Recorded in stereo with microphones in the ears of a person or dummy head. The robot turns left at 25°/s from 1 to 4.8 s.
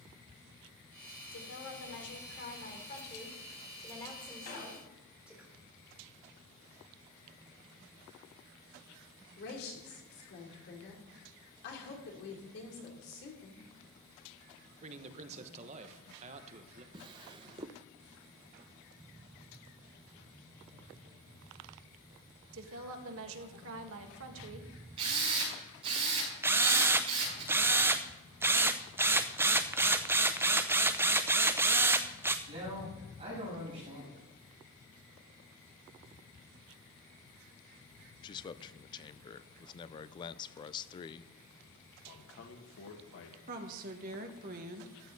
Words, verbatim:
Did no other measure cry my fletcher to announce himself? Gracious, exclaimed Grinda. I hope that we have things that will suit them. Bringing the princess to life, I ought to have lived. To fill up the measure of crime by effrontery. Now, I don't understand. She swept from the chamber, with never a glance for us three. Coming forth by... From Sir Derek Brand,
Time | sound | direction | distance
1.3 | a woman speaking | 80° left | 4 m
4.5 | an explosion | 50° left (ahead or behind) | 5 m
9.4 | a woman speaking | 60° left (ahead or behind) | 3 m
14.8 | a man speaking | 40° right (ahead or behind) | 0.9 m
16.9 | a drawer | 25° right (ahead or behind) | 0.6 m
22.5 | a woman speaking | 75° right (ahead or behind) | 1.9 m
25.0 | a drill | 30° right (ahead or behind) | 7 m
26.4 | a drill | 10° right (ahead or behind) | 0.7 m
32.5 | a man speaking | 30° right (ahead or behind) | 8 m
38.2 | a man speaking | 30° left (ahead or behind) | 0.6 m
42.1 | a man speaking | 75° left (ahead or behind) | 1.7 m
43.5 | a woman speaking | 50° right (ahead or behind) | 1.8 m